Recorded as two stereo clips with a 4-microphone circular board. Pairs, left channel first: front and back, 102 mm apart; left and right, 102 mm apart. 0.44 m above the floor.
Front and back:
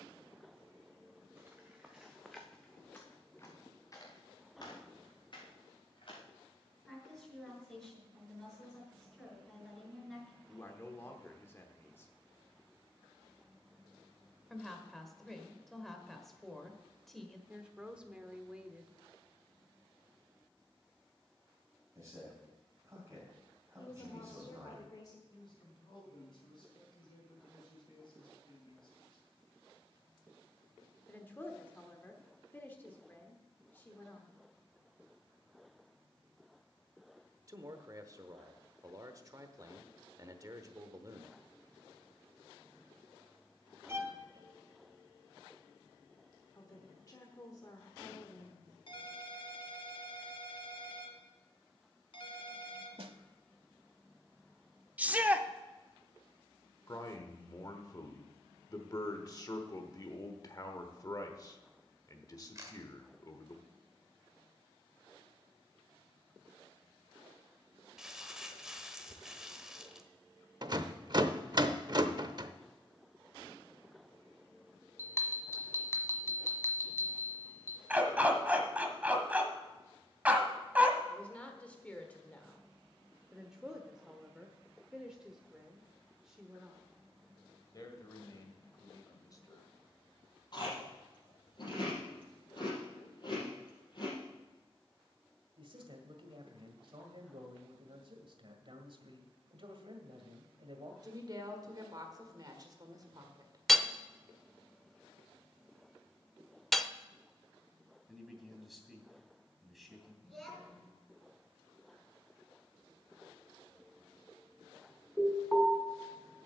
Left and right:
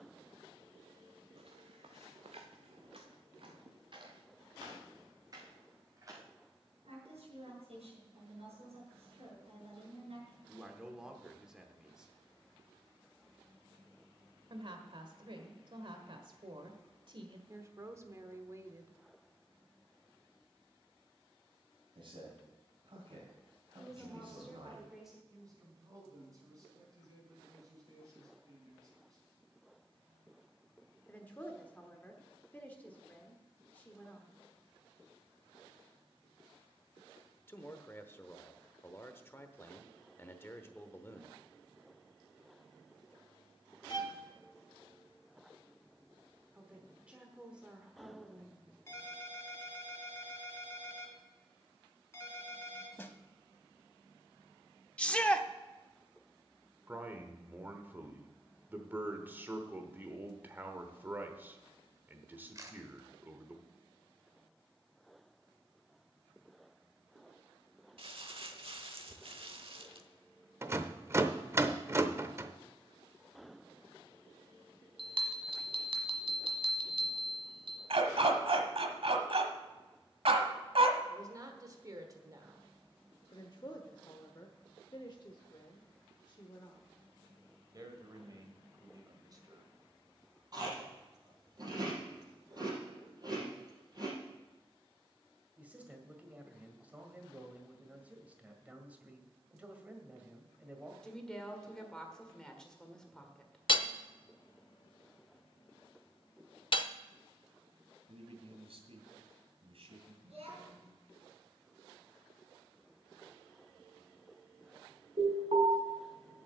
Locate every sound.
1.4 s footsteps: 110° right, 1.9 m; by 6.3 s 35° right, 4 m
6.8 s a woman speaking: 85° right, 6 m
10.5 s a man speaking: 20° right, 1.3 m
14.5 s a woman speaking: 90° right, 1.4 m
17.5 s a woman speaking: 110° right, 1.0 m
21.9 s a man speaking: 115° right, 3.5 m
23.8 s a woman speaking: 5° right, 1.6 m
25.3 s a man speaking: 35° right, 5 m
31.1 s a woman speaking: 40° left, 1.2 m
37.5 s a man speaking: 145° left, 1.0 m
43.9 s a violin: 120° left, 1.5 m
46.5 s a woman speaking: 20° right, 1.0 m
48.9 s a ringtone: 25° left, 2.5 m
53.0 s a snare drum: 155° left, 0.7 m
55.0 s a shout: 145° left, 0.7 m
56.9 s a man speaking: 30° right, 1.0 m
62.5 s a camera shutter: 135° right, 1.7 m
68.0 s crumpling: 95° right, 0.9 m
70.6 s a rattle: 150° right, 0.6 m
75.0 s a bell: 60° right, 1.4 m
77.9 s a dog barking: 105° right, 1.3 m
81.1 s a woman speaking: 70° right, 1.3 m
83.3 s a woman speaking: 100° left, 0.9 m
87.7 s a man speaking: 45° right, 1.9 m
90.5 s chewing: 40° right, 4.5 m
95.6 s a man speaking: 165° right, 1.8 m
101.0 s a woman speaking: 170° left, 1.8 m
103.7 s hammering: 90° left, 0.6 m
108.1 s a man speaking: 90° right, 2.5 m
110.2 s a child speaking: 85° right, 6.5 m
115.2 s an alarm: 90° right, 5.5 m